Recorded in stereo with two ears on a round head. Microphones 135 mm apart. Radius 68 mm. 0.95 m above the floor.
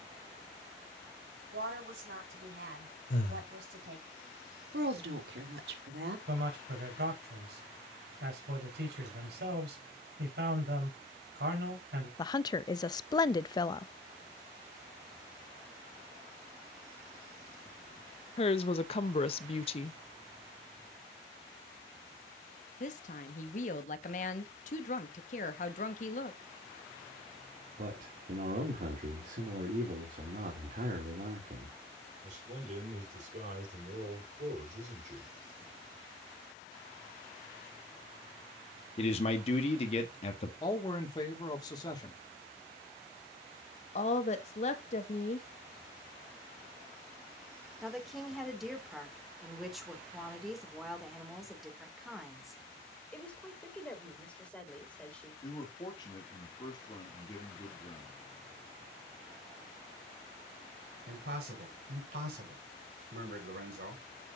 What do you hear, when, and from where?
1.5 s a woman speaking: 80° right, 5.5 m
3.1 s breathing: 60° left (ahead or behind), 2 m
4.7 s a woman speaking: 80° right, 2.5 m
6.3 s a man speaking: 70° right (ahead or behind), 4.5 m
12.2 s a woman speaking: 25° left (ahead or behind), 0.5 m
18.4 s a woman speaking: 40° left (ahead or behind), 0.8 m
22.8 s a woman speaking: 50° left (ahead or behind), 1.3 m
27.8 s a man speaking: 55° right (ahead or behind), 2.5 m
32.2 s a man speaking: 50° right (ahead or behind), 4.5 m
39.0 s a man speaking: 40° left (ahead or behind), 1.3 m
40.6 s a man speaking: 25° left (ahead or behind), 2 m
44.0 s a woman speaking: 45° left (ahead or behind), 1.5 m
47.8 s a woman speaking: centre (ahead or behind), 2.5 m
53.1 s a woman speaking: 10° left (ahead or behind), 4 m
55.4 s a man speaking: 30° left (ahead or behind), 2 m
61.1 s a man speaking: 70° right (ahead or behind), 5 m